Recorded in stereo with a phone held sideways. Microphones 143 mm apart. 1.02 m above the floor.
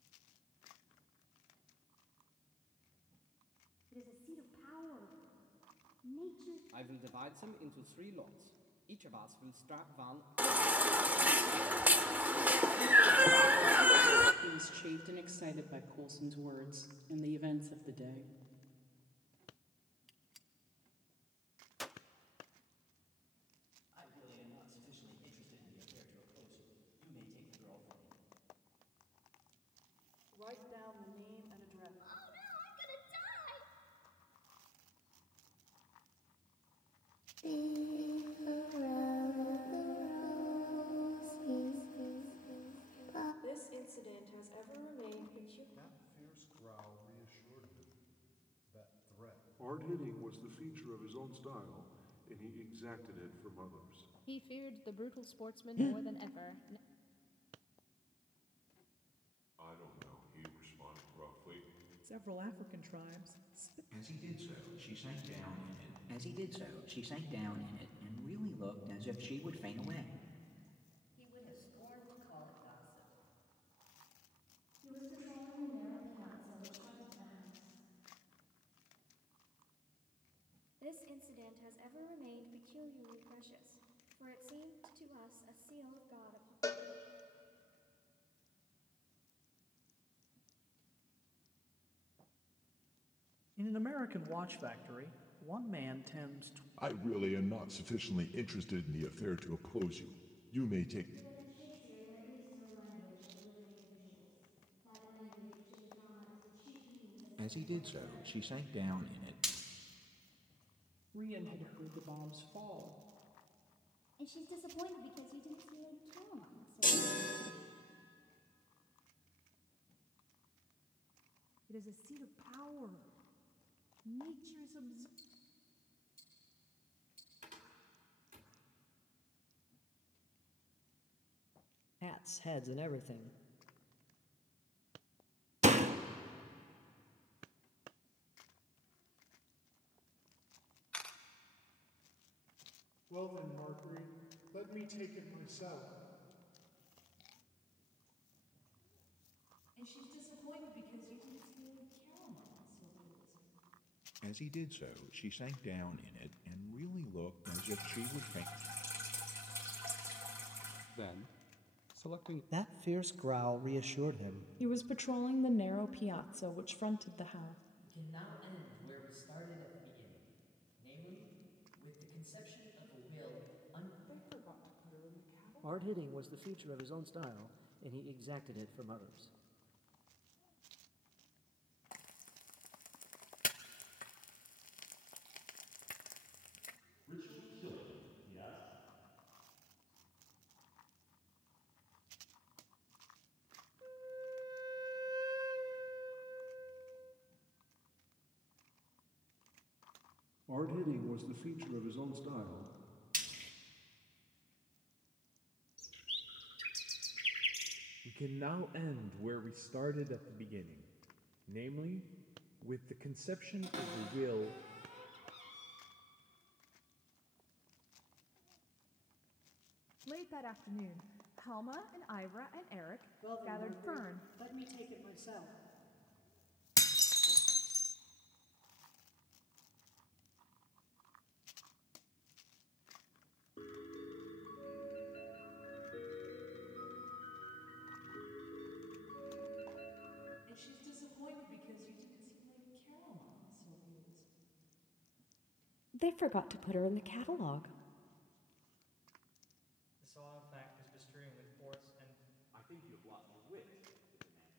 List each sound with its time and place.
3.9 s a woman speaking: 5° left (ahead or behind), 2.5 m
6.7 s a man speaking: 60° right (ahead or behind), 1.3 m
10.4 s a baby crying: 10° right (ahead or behind), 0.8 m
14.4 s a woman speaking: 80° right, 1.8 m
20.1 s a gunshot: centre (ahead or behind), 0.6 m
23.9 s a man speaking: 20° right (ahead or behind), 6.5 m
30.3 s a woman speaking: 30° right (ahead or behind), 2.5 m
32.0 s a woman speaking: 80° left, 1.4 m
37.4 s singing: 65° left (ahead or behind), 1.1 m
43.4 s a woman speaking: 45° left (ahead or behind), 3 m
45.8 s a man speaking: 15° left (ahead or behind), 4 m
49.6 s a man speaking: 10° right (ahead or behind), 2 m
54.3 s a woman speaking: 35° left (ahead or behind), 0.8 m
55.8 s breathing: 60° left (ahead or behind), 0.9 m
59.6 s a man speaking: 15° right (ahead or behind), 4.5 m
62.0 s a woman speaking: 75° right (ahead or behind), 1.1 m
63.9 s a man speaking: centre (ahead or behind), 8 m
66.1 s a man speaking: 10° right (ahead or behind), 2 m
71.2 s a woman speaking: 80° left, 6.5 m
74.8 s a woman speaking: 25° right (ahead or behind), 10 m
80.8 s a woman speaking: 75° right (ahead or behind), 1.7 m
86.6 s a cowbell: 25° left (ahead or behind), 1.5 m
93.6 s a man speaking: 15° right (ahead or behind), 1.1 m
96.8 s a man speaking: centre (ahead or behind), 0.7 m
101.1 s a woman speaking: 25° left (ahead or behind), 10 m
107.4 s a man speaking: 35° right (ahead or behind), 1.0 m
109.4 s frying: 5° right (ahead or behind), 2.0 m
111.1 s a woman speaking: 65° right (ahead or behind), 1.6 m
114.2 s a woman speaking: 35° left (ahead or behind), 1.8 m
116.8 s a chime: 65° left (ahead or behind), 1.5 m
121.7 s a woman speaking: 20° right (ahead or behind), 1.0 m
125.2 s ticking: 80° left, 5 m
127.4 s a cupboard door: 65° right (ahead or behind), 2.5 m
132.0 s a man speaking: 50° left (ahead or behind), 0.7 m
135.6 s a door slam: 55° right (ahead or behind), 0.8 m
140.9 s a camera shutter: 10° left (ahead or behind), 1.1 m
143.1 s a man speaking: 80° left, 3 m
149.8 s a woman speaking: 55° left (ahead or behind), 9.5 m
154.2 s a man speaking: 65° left (ahead or behind), 0.6 m
157.4 s dripping: 20° right (ahead or behind), 3 m
160.9 s a man speaking: 45° left (ahead or behind), 0.7 m
162.5 s a man speaking: 50° right (ahead or behind), 0.7 m
164.6 s a woman speaking: 50° left (ahead or behind), 0.9 m
167.8 s a man speaking: 35° left (ahead or behind), 7 m
174.0 s a woman speaking: 25° left (ahead or behind), 4.5 m
175.6 s a man speaking: 35° right (ahead or behind), 0.9 m
181.9 s frying: 70° left (ahead or behind), 0.6 m
187.1 s a man speaking: 35° left (ahead or behind), 9 m
193.8 s a flute: 30° right (ahead or behind), 0.5 m
200.5 s a man speaking: 70° right (ahead or behind), 1.5 m
203.1 s frying: 70° right (ahead or behind), 1.5 m
205.8 s a bird: 40° right (ahead or behind), 1.7 m
208.1 s a man speaking: 75° right (ahead or behind), 0.6 m
213.6 s a cupboard door: 50° right (ahead or behind), 2.5 m
220.1 s a woman speaking: 20° left (ahead or behind), 0.5 m
223.2 s a man speaking: 40° left (ahead or behind), 2.5 m
226.8 s dishes clattering: 25° left (ahead or behind), 0.5 m
233.6 s a piano: 50° left (ahead or behind), 2.5 m
240.5 s a woman speaking: 60° left (ahead or behind), 8 m
245.9 s a woman speaking: 55° left (ahead or behind), 0.6 m
250.0 s a man speaking: 5° right (ahead or behind), 5 m
252.5 s a man speaking: 30° right (ahead or behind), 2.5 m